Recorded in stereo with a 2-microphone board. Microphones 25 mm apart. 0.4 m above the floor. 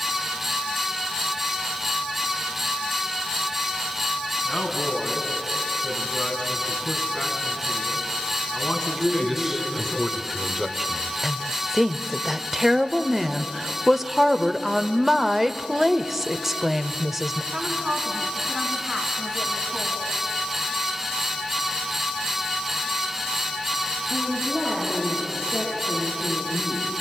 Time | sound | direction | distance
4.5 | a man speaking | 25° left (ahead or behind) | 4.5 m
9.0 | a man speaking | 15° right (ahead or behind) | 1.3 m
11.2 | a woman speaking | 10° right (ahead or behind) | 1.0 m
17.5 | a woman speaking | 40° right (ahead or behind) | 4 m
24.1 | a woman speaking | 35° right (ahead or behind) | 8.5 m